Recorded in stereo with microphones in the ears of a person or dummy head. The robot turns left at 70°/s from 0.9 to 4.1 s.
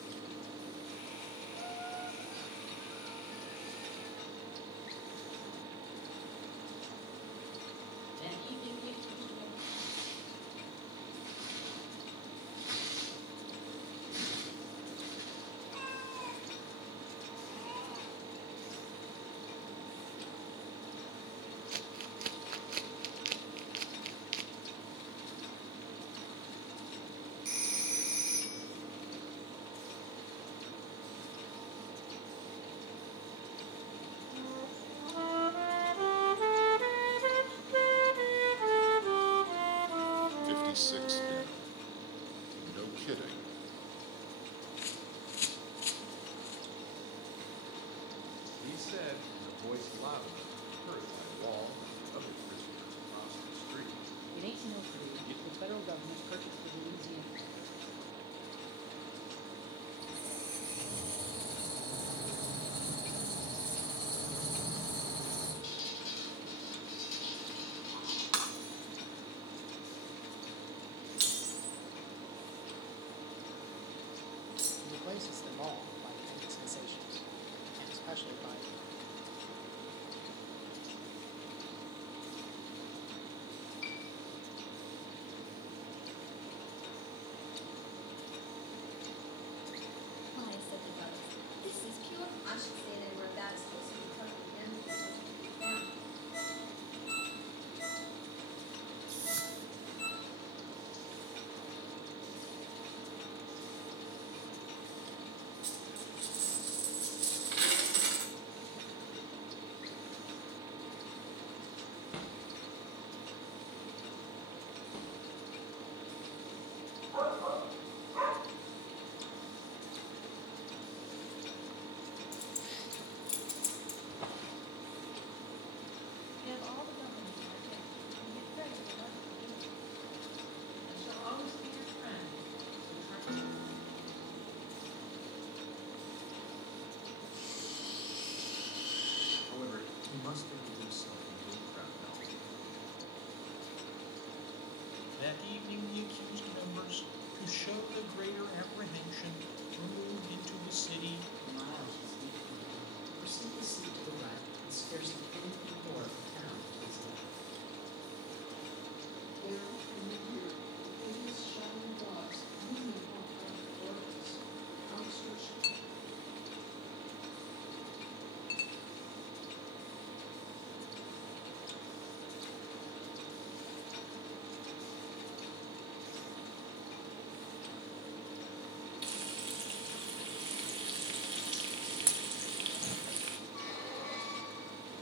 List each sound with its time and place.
1.5 s laughter: straight behind, 5 m; by 4.3 s straight ahead, 5 m
8.2 s a man speaking: 5° left (ahead or behind), 9.5 m
9.6 s tearing paper: 15° right (ahead or behind), 3 m
15.6 s a cat meowing: 10° right (ahead or behind), 4.5 m
21.7 s crumpling: 45° right (ahead or behind), 0.6 m
27.4 s a phone ringing: 60° right (ahead or behind), 2.5 m
34.3 s a flute: 35° right (ahead or behind), 0.7 m
40.4 s a man speaking: 70° right (ahead or behind), 1.3 m
44.8 s a bird: 15° left (ahead or behind), 0.8 m
48.6 s a man speaking: 65° right (ahead or behind), 1.1 m
54.3 s a man speaking: 40° right (ahead or behind), 0.6 m
60.0 s a squeak: 25° right (ahead or behind), 3 m
65.6 s dripping: 20° left (ahead or behind), 8 m
68.3 s breaking glass: 65° right (ahead or behind), 3.5 m
74.8 s a man speaking: 20° right (ahead or behind), 1.4 m
83.8 s a piano: 65° left (ahead or behind), 0.8 m
90.3 s a woman speaking: 25° left (ahead or behind), 2 m
92.4 s a woman speaking: 10° left (ahead or behind), 9.5 m
94.9 s a ringtone: 10° left (ahead or behind), 6 m
99.1 s a whoosh: 65° right (ahead or behind), 1.4 m
105.6 s a dropped coin: 60° right (ahead or behind), 2.5 m
112.1 s a thud: 5° right (ahead or behind), 1.9 m
117.1 s a shout: 15° right (ahead or behind), 1.1 m
122.3 s keys jangling: 5° left (ahead or behind), 2.5 m
124.1 s a drawer: 10° right (ahead or behind), 2 m
126.4 s a woman speaking: 10° left (ahead or behind), 1.9 m
130.8 s a woman speaking: 10° right (ahead or behind), 8 m
133.3 s a guitar: 65° right (ahead or behind), 5 m
137.3 s cutlery clinking: 25° left (ahead or behind), 9.5 m
139.5 s a man speaking: 15° left (ahead or behind), 2.5 m
145.2 s a man speaking: 85° left, 1.4 m
151.4 s a man speaking: 15° left (ahead or behind), 10 m
153.1 s a man speaking: 10° right (ahead or behind), 6 m
159.4 s a woman speaking: 20° left (ahead or behind), 5 m
165.6 s a clink: 25° left (ahead or behind), 1.0 m
179.0 s frying: 30° right (ahead or behind), 1.0 m
183.5 s a squeak: 15° left (ahead or behind), 3 m